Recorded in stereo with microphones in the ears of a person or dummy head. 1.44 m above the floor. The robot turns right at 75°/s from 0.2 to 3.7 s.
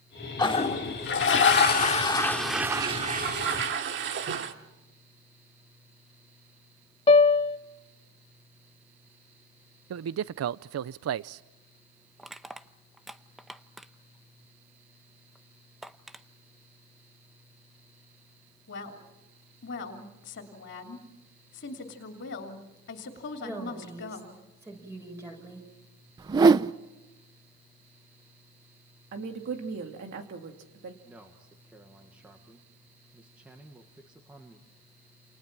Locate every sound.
0.4 s a toilet flushing: 25° left, 1.5 m; by 4.5 s 90° right, 1.5 m
7.1 s a piano: 30° left (ahead or behind), 0.5 m
9.9 s a man speaking: 75° right (ahead or behind), 0.5 m
12.2 s crushing: centre (ahead or behind), 0.6 m
18.7 s a woman speaking: 60° left (ahead or behind), 3 m
23.4 s a woman speaking: 15° right (ahead or behind), 8 m
26.2 s a whoosh: 20° right (ahead or behind), 0.5 m
29.1 s a woman speaking: 55° right (ahead or behind), 2.5 m
31.0 s a man speaking: 5° right (ahead or behind), 1.7 m